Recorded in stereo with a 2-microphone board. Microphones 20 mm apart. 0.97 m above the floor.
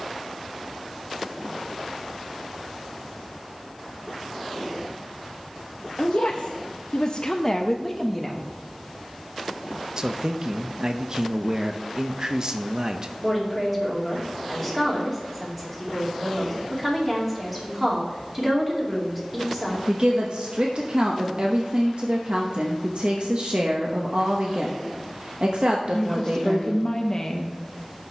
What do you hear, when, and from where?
6.0 s a woman speaking: 65° left (ahead or behind), 0.8 m; by 8.5 s 5° right (ahead or behind), 1.0 m
10.0 s a man speaking: 35° right (ahead or behind), 0.6 m
13.2 s a woman speaking: 10° right (ahead or behind), 2.5 m
19.9 s a woman speaking: 60° right (ahead or behind), 0.9 m
25.9 s a woman speaking: 35° left (ahead or behind), 0.9 m